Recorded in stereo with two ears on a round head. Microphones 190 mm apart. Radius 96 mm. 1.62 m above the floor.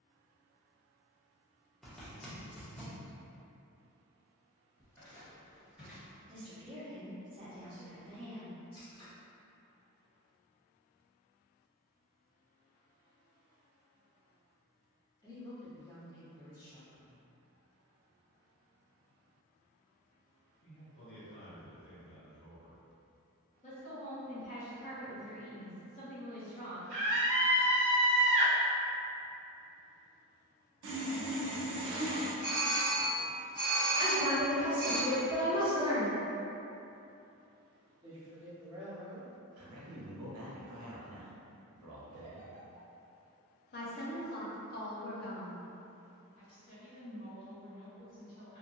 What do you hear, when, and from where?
1.8 s a zipper: centre (ahead or behind), 0.8 m
4.8 s footsteps: 20° left (ahead or behind), 1.6 m; by 6.2 s 15° right (ahead or behind), 1.6 m
6.3 s a woman speaking: 25° right (ahead or behind), 1.0 m
8.8 s scissors: 20° left (ahead or behind), 0.8 m
15.2 s a woman speaking: 20° left (ahead or behind), 1.1 m
20.6 s a man speaking: 55° left (ahead or behind), 0.8 m
23.6 s a woman speaking: 35° left (ahead or behind), 1.2 m
26.9 s a scream: 60° right (ahead or behind), 0.5 m
30.8 s sawing: 65° right (ahead or behind), 0.5 m
32.4 s a doorbell: 10° right (ahead or behind), 1.5 m
34.0 s a woman speaking: 20° right (ahead or behind), 0.6 m
38.0 s a man speaking: 10° right (ahead or behind), 1.2 m
39.6 s a man speaking: 80° right, 0.8 m
42.1 s a giggle: 30° right (ahead or behind), 1.5 m
43.7 s a woman speaking: 50° left (ahead or behind), 0.6 m
46.4 s a woman speaking: 65° left (ahead or behind), 1.0 m